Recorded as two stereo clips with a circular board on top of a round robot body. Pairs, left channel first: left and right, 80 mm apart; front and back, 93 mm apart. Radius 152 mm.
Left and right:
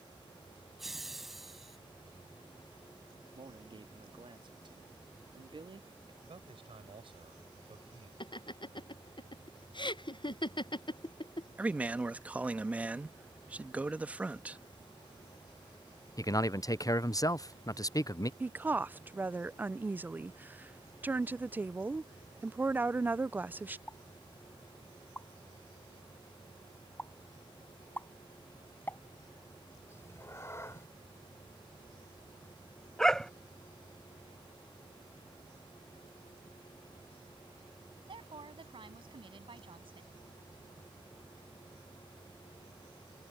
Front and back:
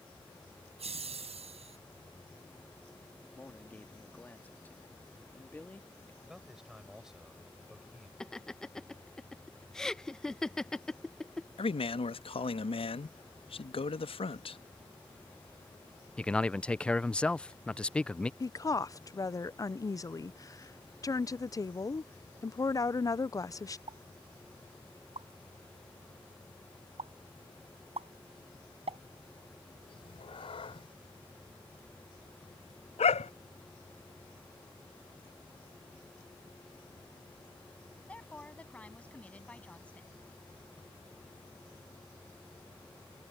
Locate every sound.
0.8 s laughter: 175° right
3.4 s a man speaking: 75° right
6.2 s a man speaking: 95° right
8.2 s laughter: 85° left
11.6 s a man speaking: 15° right
16.2 s a man speaking: 75° left
18.4 s a woman speaking: 30° right
23.9 s a pop: 160° left
29.9 s a cat meowing: 35° left
33.0 s a dog barking: 5° left
38.1 s a woman speaking: 75° right